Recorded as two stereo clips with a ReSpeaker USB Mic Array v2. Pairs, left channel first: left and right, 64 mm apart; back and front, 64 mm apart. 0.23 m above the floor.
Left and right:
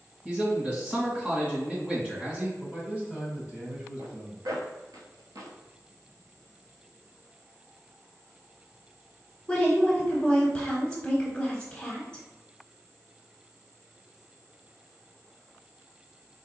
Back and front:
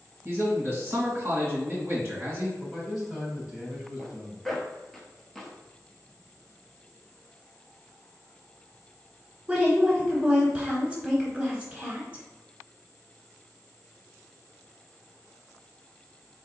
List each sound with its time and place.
0.2 s a man speaking: 30° right, 1.6 m
2.6 s a man speaking: 65° right, 1.4 m
4.0 s a zipper: 95° right, 0.7 m
9.5 s a woman speaking: 40° left, 1.2 m